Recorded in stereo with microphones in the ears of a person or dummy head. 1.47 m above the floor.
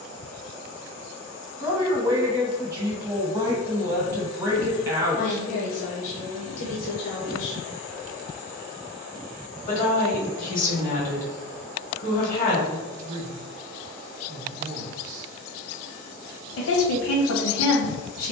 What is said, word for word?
Throw your weight against the G-pole right and left and break it out. I am very sorry, Shiro, to be so childish. But I, he soon added, who have had remorse. It must be painful to him, she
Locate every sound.
1.6 s a woman speaking: 20° right (ahead or behind), 1.3 m
5.2 s a woman speaking: 50° left (ahead or behind), 0.9 m
9.7 s a woman speaking: 45° left (ahead or behind), 1.9 m
12.7 s a man speaking: 50° right (ahead or behind), 0.8 m
16.6 s a woman speaking: 85° left, 1.6 m